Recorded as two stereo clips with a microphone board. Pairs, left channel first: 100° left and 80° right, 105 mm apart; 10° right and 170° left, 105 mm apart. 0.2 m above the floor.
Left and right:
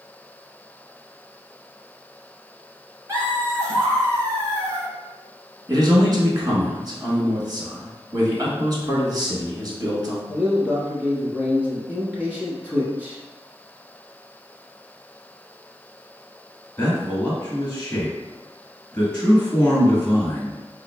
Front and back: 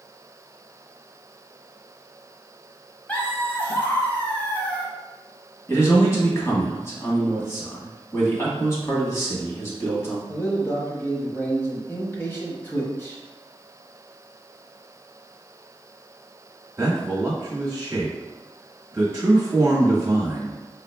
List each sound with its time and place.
3.1 s laughter: 70° right, 1.2 m
5.7 s a man speaking: 60° right, 1.4 m
10.3 s a man speaking: 40° right, 1.1 m
16.8 s a man speaking: 145° left, 1.3 m